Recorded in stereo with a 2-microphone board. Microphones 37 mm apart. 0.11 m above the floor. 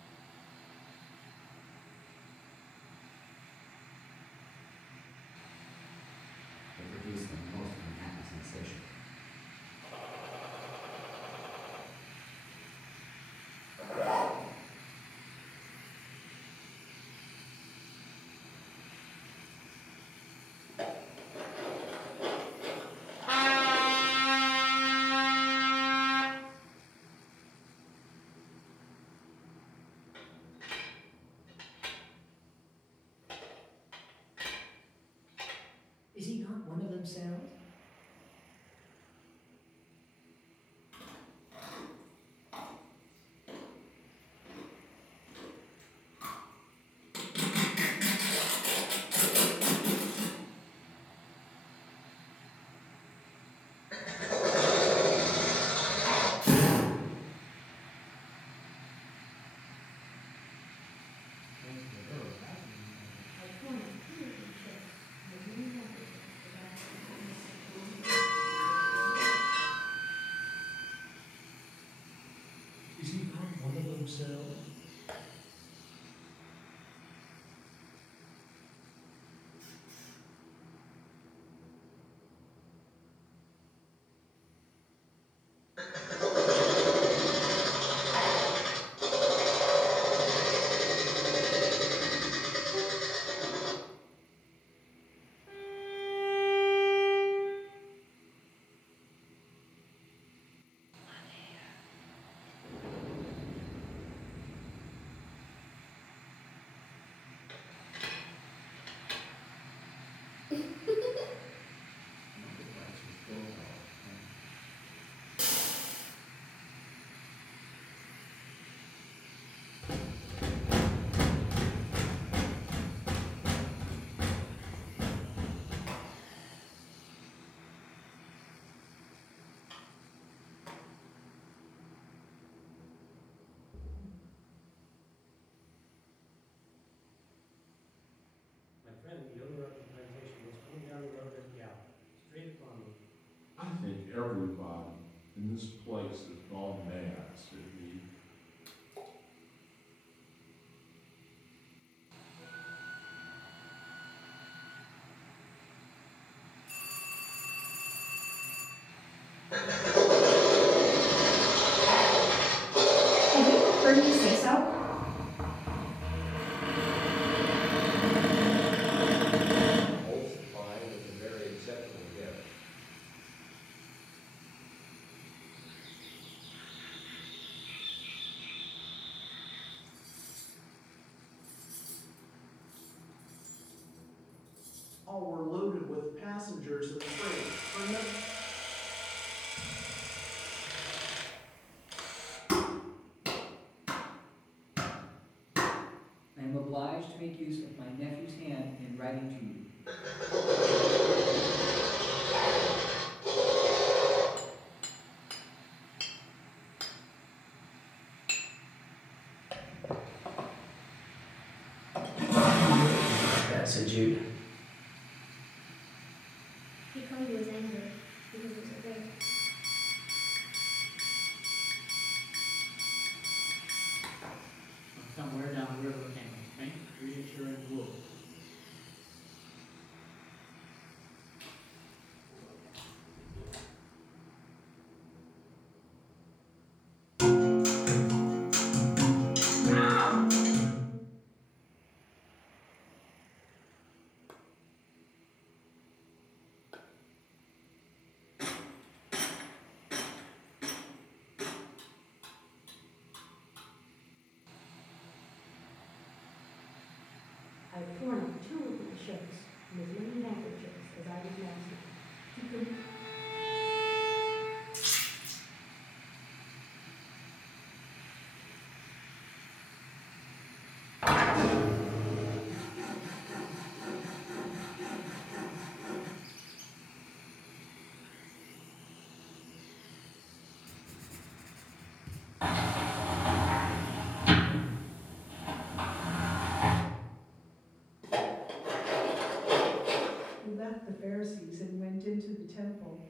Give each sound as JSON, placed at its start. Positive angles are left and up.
{"t": 6.8, "sound": "a man speaking", "side_deg": 0, "distance_m": 1.7}
{"t": 9.8, "sound": "a gunshot", "side_deg": 35, "distance_m": 2.0}
{"t": 13.8, "sound": "a zipper", "side_deg": 55, "distance_m": 1.9}
{"t": 20.7, "sound": "dishes clattering", "side_deg": -25, "distance_m": 0.9}
{"t": 23.3, "sound": "a trumpet", "side_deg": 55, "distance_m": 0.7}
{"t": 30.1, "sound": "a dropped coin", "side_deg": 40, "distance_m": 1.6}
{"t": 36.1, "sound": "a man speaking", "side_deg": 10, "distance_m": 1.6}
{"t": 40.9, "sound": "chewing", "side_deg": 40, "distance_m": 1.4}
{"t": 47.1, "sound": "tearing paper", "side_deg": 10, "distance_m": 1.8}
{"t": 53.9, "sound": "a drill", "side_deg": 40, "distance_m": 0.6}
{"t": 56.4, "sound": "a drill", "side_deg": 35, "distance_m": 1.4}
{"t": 61.4, "sound": "a man speaking", "side_deg": 20, "distance_m": 2.0}
{"t": 63.3, "sound": "a woman speaking", "side_deg": 35, "distance_m": 1.5}
{"t": 66.8, "sound": "a chime", "side_deg": 35, "distance_m": 1.3}
{"t": 68.7, "sound": "a flute", "side_deg": -25, "distance_m": 0.6}
{"t": 73.0, "sound": "a man speaking", "side_deg": -5, "distance_m": 1.4}
{"t": 75.1, "sound": "tapping", "side_deg": -60, "distance_m": 0.9}
{"t": 79.6, "sound": "a squeak", "side_deg": 70, "distance_m": 1.8}
{"t": 85.8, "sound": "a drill", "side_deg": 10, "distance_m": 0.6}
{"t": 92.7, "sound": "a piano", "side_deg": -50, "distance_m": 0.6}
{"t": 95.5, "sound": "a violin", "side_deg": 60, "distance_m": 1.2}
{"t": 101.0, "sound": "whispering", "side_deg": 5, "distance_m": 1.2}
{"t": 102.6, "sound": "an explosion", "side_deg": 30, "distance_m": 0.7}
{"t": 107.5, "sound": "a dropped coin", "side_deg": 40, "distance_m": 0.8}
{"t": 110.5, "sound": "a giggle", "side_deg": -35, "distance_m": 1.4}
{"t": 112.3, "sound": "a man speaking", "side_deg": 35, "distance_m": 1.6}
{"t": 115.4, "sound": "frying", "side_deg": -25, "distance_m": 0.6}
{"t": 119.8, "sound": "a rattle", "side_deg": 40, "distance_m": 0.9}
{"t": 125.9, "sound": "a crack", "side_deg": 35, "distance_m": 1.5}
{"t": 130.7, "sound": "a crack", "side_deg": 10, "distance_m": 0.8}
{"t": 133.7, "sound": "a splash", "side_deg": -15, "distance_m": 1.1}
{"t": 138.8, "sound": "a man speaking", "side_deg": 10, "distance_m": 1.8}
{"t": 143.6, "sound": "a man speaking", "side_deg": 30, "distance_m": 1.4}
{"t": 148.7, "sound": "a splash", "side_deg": 45, "distance_m": 0.8}
{"t": 152.4, "sound": "a flute", "side_deg": -55, "distance_m": 0.7}
{"t": 156.7, "sound": "a phone ringing", "side_deg": 20, "distance_m": 1.8}
{"t": 159.5, "sound": "a drill", "side_deg": 65, "distance_m": 1.3}
{"t": 163.3, "sound": "a woman speaking", "side_deg": -20, "distance_m": 1.7}
{"t": 164.7, "sound": "a cupboard door", "side_deg": -50, "distance_m": 0.8}
{"t": 169.9, "sound": "a man speaking", "side_deg": 25, "distance_m": 2.0}
{"t": 175.5, "sound": "a bird", "side_deg": 25, "distance_m": 1.5}
{"t": 179.9, "sound": "cutlery clinking", "side_deg": 5, "distance_m": 0.9}
{"t": 185.1, "sound": "a woman speaking", "side_deg": -15, "distance_m": 1.6}
{"t": 187.0, "sound": "a camera shutter", "side_deg": -5, "distance_m": 0.6}
{"t": 192.5, "sound": "a clap", "side_deg": -35, "distance_m": 1.5}
{"t": 196.4, "sound": "a man speaking", "side_deg": 15, "distance_m": 1.3}
{"t": 199.9, "sound": "a drill", "side_deg": 55, "distance_m": 1.4}
{"t": 204.4, "sound": "hammering", "side_deg": 40, "distance_m": 0.9}
{"t": 209.5, "sound": "a toilet flushing", "side_deg": 70, "distance_m": 0.5}
{"t": 212.4, "sound": "a man speaking", "side_deg": -30, "distance_m": 1.3}
{"t": 216.9, "sound": "a woman speaking", "side_deg": 20, "distance_m": 1.2}
{"t": 219.2, "sound": "an alarm clock", "side_deg": -10, "distance_m": 0.8}
{"t": 224.9, "sound": "a man speaking", "side_deg": 45, "distance_m": 1.8}
{"t": 231.4, "sound": "chewing", "side_deg": -40, "distance_m": 1.4}
{"t": 237.2, "sound": "a guitar", "side_deg": -20, "distance_m": 1.6}
{"t": 239.7, "sound": "a shout", "side_deg": 10, "distance_m": 1.6}
{"t": 244.3, "sound": "chopping", "side_deg": -50, "distance_m": 0.5}
{"t": 248.4, "sound": "a rattle", "side_deg": 25, "distance_m": 0.5}
{"t": 251.8, "sound": "cutlery clinking", "side_deg": 70, "distance_m": 1.8}
{"t": 257.7, "sound": "a woman speaking", "side_deg": 30, "distance_m": 1.8}
{"t": 262.7, "sound": "a violin", "side_deg": 75, "distance_m": 1.8}
{"t": 264.7, "sound": "a splash", "side_deg": 65, "distance_m": 1.1}
{"t": 271.0, "sound": "a drill", "side_deg": -35, "distance_m": 1.2}
{"t": 272.5, "sound": "sawing", "side_deg": -20, "distance_m": 0.7}
{"t": 276.2, "sound": "a squeak", "side_deg": -40, "distance_m": 0.6}
{"t": 280.7, "sound": "writing", "side_deg": 0, "distance_m": 0.6}
{"t": 282.4, "sound": "a sliding door", "side_deg": -60, "distance_m": 0.9}
{"t": 288.0, "sound": "dishes clattering", "side_deg": 35, "distance_m": 2.0}
{"t": 290.4, "sound": "a woman speaking", "side_deg": 30, "distance_m": 1.5}